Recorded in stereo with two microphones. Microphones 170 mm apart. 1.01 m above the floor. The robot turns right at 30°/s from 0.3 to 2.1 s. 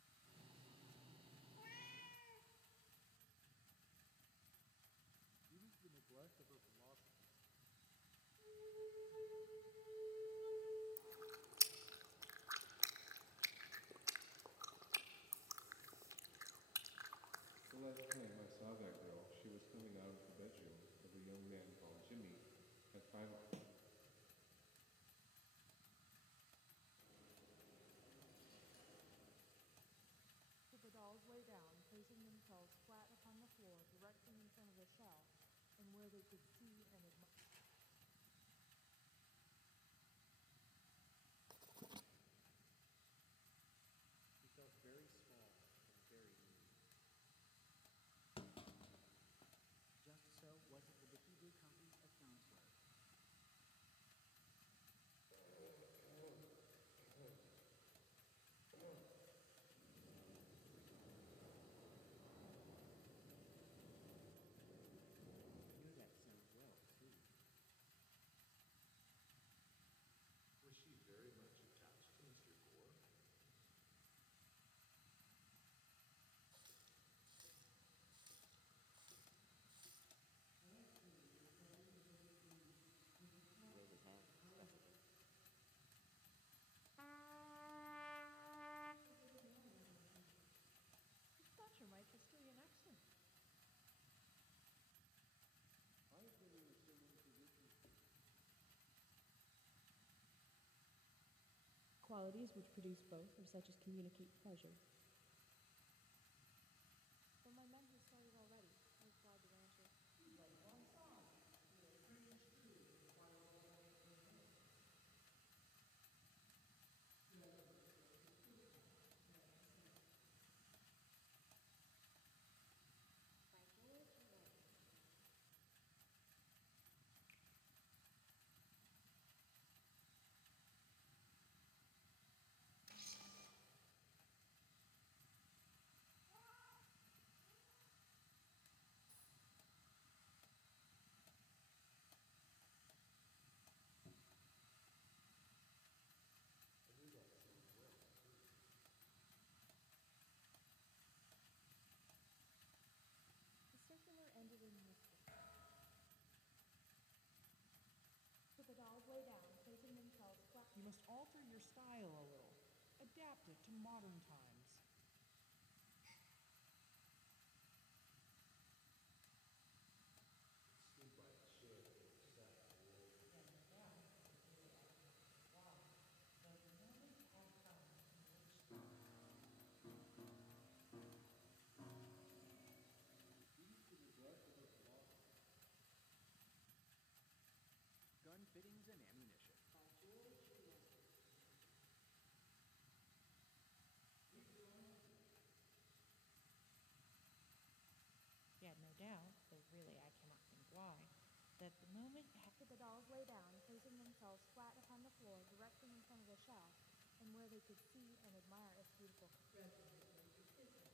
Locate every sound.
1.5 s a cat meowing: 70° left (ahead or behind), 1.3 m; by 2.5 s 65° left (ahead or behind), 1.3 m
5.5 s a man speaking: 20° right (ahead or behind), 0.6 m
8.4 s a flute: 40° right (ahead or behind), 3.5 m
11.0 s chewing: 20° right (ahead or behind), 1.0 m
17.7 s a man speaking: 55° right (ahead or behind), 1.8 m
23.5 s a snare drum: 45° right (ahead or behind), 0.7 m
27.0 s a dropped coin: 70° left (ahead or behind), 6.5 m
30.7 s a woman speaking: 20° right (ahead or behind), 0.9 m
37.4 s a camera shutter: 60° right (ahead or behind), 5.5 m
41.5 s writing: 30° right (ahead or behind), 0.6 m
44.4 s a man speaking: 60° left (ahead or behind), 1.2 m
48.4 s a clunk: 35° left (ahead or behind), 0.6 m
50.0 s a man speaking: centre (ahead or behind), 1.2 m
55.3 s a cough: 65° left (ahead or behind), 3 m
59.7 s snoring: 50° left (ahead or behind), 9 m
65.7 s a man speaking: 60° left (ahead or behind), 1.3 m
70.6 s a man speaking: 10° right (ahead or behind), 3 m
76.5 s a running tap: 30° right (ahead or behind), 1.5 m
80.6 s a woman speaking: 10° left (ahead or behind), 9 m
83.7 s a man speaking: 30° right (ahead or behind), 0.6 m
87.0 s a trumpet: 5° left (ahead or behind), 0.9 m
89.0 s a woman speaking: 65° right (ahead or behind), 3.5 m
91.4 s a woman speaking: 5° right (ahead or behind), 0.9 m
96.1 s a man speaking: 30° right (ahead or behind), 1.6 m
97.8 s a thud: 65° left (ahead or behind), 0.8 m
102.0 s a woman speaking: 35° right (ahead or behind), 0.5 m
107.4 s a woman speaking: 35° right (ahead or behind), 0.9 m
110.2 s a woman speaking: 20° right (ahead or behind), 6 m
112.1 s a man speaking: 75° left (ahead or behind), 7.5 m
117.3 s a woman speaking: 70° left (ahead or behind), 9 m
123.5 s a woman speaking: 60° right (ahead or behind), 2.5 m
127.3 s a finger snap: 15° right (ahead or behind), 1.8 m
132.9 s a camera shutter: 70° right (ahead or behind), 2.5 m
136.3 s a cat meowing: 10° right (ahead or behind), 1.0 m
139.1 s a dropped coin: 25° left (ahead or behind), 8 m
144.1 s a cupboard door: 55° left (ahead or behind), 0.9 m
146.9 s a man speaking: 25° right (ahead or behind), 3 m
153.7 s a woman speaking: 60° right (ahead or behind), 0.8 m
155.3 s a thud: 65° left (ahead or behind), 1.8 m
158.6 s a woman speaking: 35° left (ahead or behind), 1.9 m
160.8 s a woman speaking: 45° right (ahead or behind), 0.8 m
166.0 s a gasp: 50° right (ahead or behind), 2.5 m
170.7 s a man speaking: 35° right (ahead or behind), 3.5 m
173.3 s a woman speaking: 35° left (ahead or behind), 5.5 m
178.7 s a piano: 25° left (ahead or behind), 0.5 m
183.6 s a man speaking: 60° right (ahead or behind), 2.5 m
188.2 s a man speaking: 10° left (ahead or behind), 0.6 m
189.7 s a woman speaking: 40° left (ahead or behind), 3 m
194.3 s a man speaking: 50° left (ahead or behind), 9.5 m
198.6 s a woman speaking: 45° left (ahead or behind), 0.5 m
202.6 s a woman speaking: 25° right (ahead or behind), 0.8 m
209.5 s a woman speaking: 80° right, 4 m